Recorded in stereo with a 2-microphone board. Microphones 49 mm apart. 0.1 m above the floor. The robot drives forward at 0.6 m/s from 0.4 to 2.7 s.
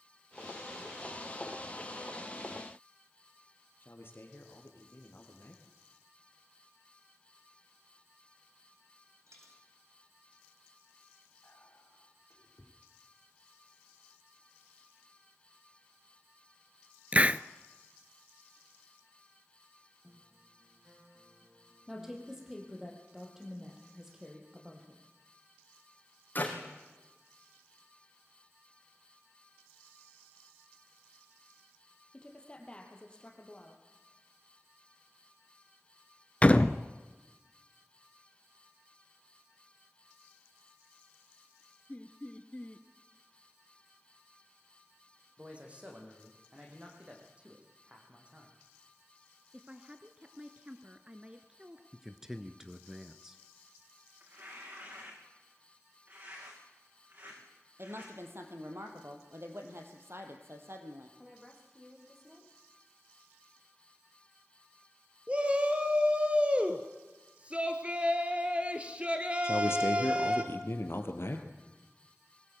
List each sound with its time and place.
3.8 s a man speaking: 50° left (ahead or behind), 3.5 m
9.3 s a dropped coin: 75° right (ahead or behind), 3 m
11.4 s whispering: 60° left (ahead or behind), 4.5 m
17.1 s a hiss: 30° right (ahead or behind), 0.5 m
20.0 s a guitar: 15° right (ahead or behind), 9 m
21.9 s a woman speaking: 10° right (ahead or behind), 4 m
26.4 s a clap: 40° left (ahead or behind), 4 m
32.1 s a woman speaking: 20° left (ahead or behind), 3.5 m
36.4 s a door slam: 25° left (ahead or behind), 0.8 m
41.9 s laughter: 25° left (ahead or behind), 1.3 m
45.4 s a man speaking: 25° right (ahead or behind), 5 m
49.5 s a woman speaking: 20° right (ahead or behind), 1.1 m
51.9 s a man speaking: 10° right (ahead or behind), 1.1 m
54.2 s tearing paper: 40° right (ahead or behind), 6.5 m
57.8 s a woman speaking: 55° right (ahead or behind), 3 m
61.2 s a woman speaking: 10° right (ahead or behind), 6 m
65.3 s a shout: 25° right (ahead or behind), 1.5 m
69.4 s a man speaking: 60° left (ahead or behind), 2.5 m